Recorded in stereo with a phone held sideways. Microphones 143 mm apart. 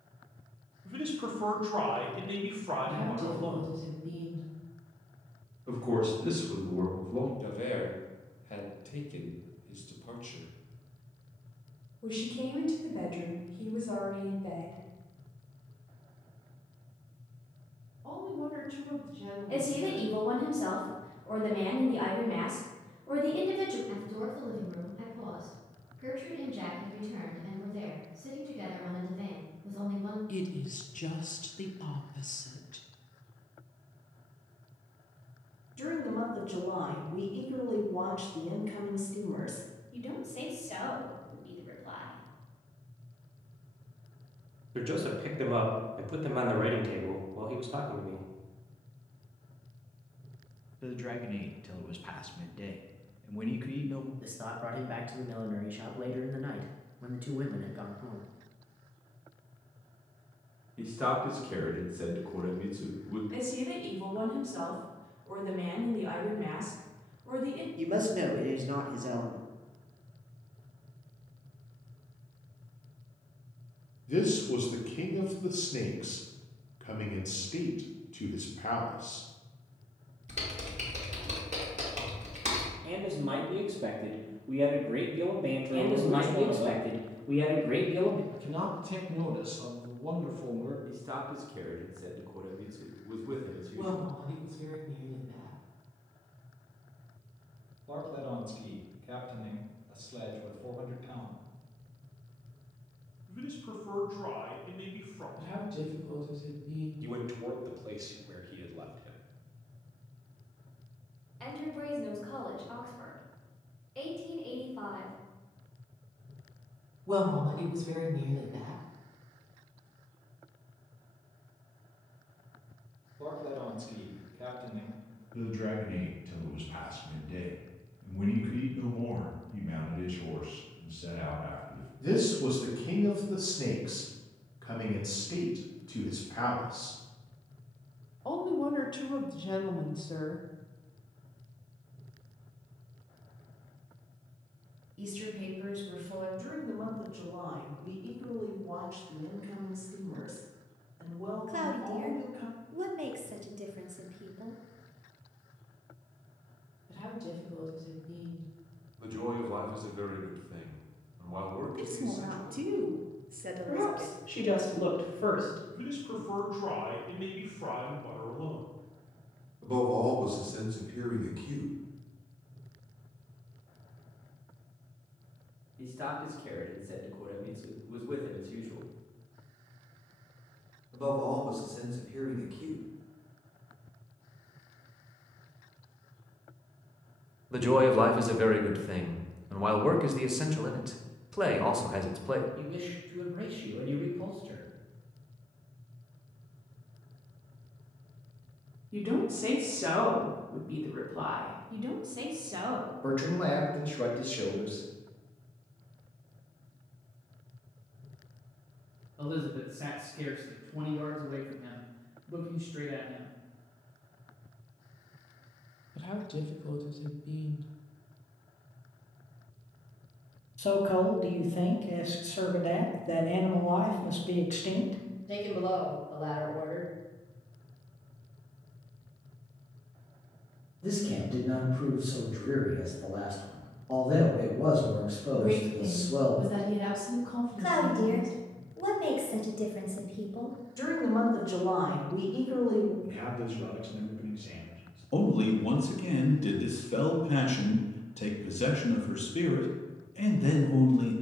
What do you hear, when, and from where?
0.8 s a man speaking: 40° right (ahead or behind), 1.0 m
2.9 s a woman speaking: 50° right (ahead or behind), 0.8 m
5.7 s a man speaking: 30° right (ahead or behind), 1.9 m
7.4 s a man speaking: 60° left (ahead or behind), 0.8 m
12.0 s a woman speaking: 35° left (ahead or behind), 1.2 m
18.0 s a woman speaking: 20° right (ahead or behind), 1.9 m
19.5 s a woman speaking: 35° left (ahead or behind), 0.9 m
23.9 s a woman speaking: 60° right (ahead or behind), 1.4 m
30.3 s a woman speaking: 65° left (ahead or behind), 0.5 m
35.8 s a woman speaking: 55° left (ahead or behind), 1.0 m
39.9 s a woman speaking: 55° left (ahead or behind), 1.1 m
44.8 s a man speaking: 45° right (ahead or behind), 0.6 m
50.8 s a man speaking: 5° left (ahead or behind), 0.5 m
54.2 s a man speaking: 10° right (ahead or behind), 0.7 m
60.8 s a man speaking: 10° right (ahead or behind), 1.0 m
63.3 s a woman speaking: 20° right (ahead or behind), 1.8 m
67.8 s a woman speaking: 65° right (ahead or behind), 0.6 m
74.1 s a man speaking: 60° left (ahead or behind), 0.7 m
80.3 s typing on a keyboard: 55° right (ahead or behind), 0.8 m
82.8 s a man speaking: 50° right (ahead or behind), 0.5 m
85.7 s a man speaking: 10° right (ahead or behind), 1.2 m
88.3 s a man speaking: 40° right (ahead or behind), 1.1 m
90.8 s a man speaking: 25° right (ahead or behind), 0.9 m
93.7 s a woman speaking: 35° right (ahead or behind), 1.8 m
97.9 s a man speaking: 35° right (ahead or behind), 1.9 m
103.3 s a man speaking: 15° left (ahead or behind), 2 m
105.4 s a woman speaking: centre (ahead or behind), 1.6 m
107.0 s a man speaking: 25° right (ahead or behind), 0.7 m
111.4 s a woman speaking: 5° left (ahead or behind), 1.9 m
117.1 s a woman speaking: 25° right (ahead or behind), 1.2 m
123.2 s a man speaking: 35° right (ahead or behind), 1.6 m
125.3 s a man speaking: 75° left (ahead or behind), 1.1 m
132.0 s a man speaking: 25° left (ahead or behind), 1.4 m
138.2 s a woman speaking: 30° left (ahead or behind), 0.6 m
145.0 s a woman speaking: 65° right (ahead or behind), 1.1 m
146.4 s a woman speaking: 20° right (ahead or behind), 1.8 m
151.5 s a woman speaking: 60° right (ahead or behind), 0.6 m
156.9 s a woman speaking: 25° left (ahead or behind), 1.2 m
159.0 s a man speaking: 35° right (ahead or behind), 0.8 m
161.7 s a woman speaking: 85° right, 0.5 m
163.7 s a woman speaking: 80° left, 1.0 m
165.7 s a man speaking: 45° left (ahead or behind), 0.9 m
169.6 s a man speaking: 35° right (ahead or behind), 1.4 m
175.8 s a man speaking: 15° right (ahead or behind), 1.7 m
180.9 s a man speaking: 5° right (ahead or behind), 2.0 m
187.5 s a man speaking: 5° right (ahead or behind), 0.6 m
192.6 s a man speaking: 40° right (ahead or behind), 0.8 m
198.9 s a woman speaking: 15° right (ahead or behind), 1.4 m
201.7 s a woman speaking: 30° right (ahead or behind), 0.7 m
203.0 s a man speaking: 10° left (ahead or behind), 1.0 m
209.2 s a man speaking: 20° right (ahead or behind), 0.8 m
215.9 s a woman speaking: 40° left (ahead or behind), 0.5 m
220.6 s a man speaking: 55° left (ahead or behind), 0.8 m
225.3 s a woman speaking: 25° left (ahead or behind), 1.3 m
230.8 s a man speaking: 10° right (ahead or behind), 1.5 m
235.3 s a woman speaking: 20° left (ahead or behind), 1.6 m
237.6 s a woman speaking: 50° left (ahead or behind), 0.7 m
240.8 s a woman speaking: 25° left (ahead or behind), 1.3 m
243.0 s a man speaking: 40° right (ahead or behind), 1.6 m
245.1 s a man speaking: 55° left (ahead or behind), 0.6 m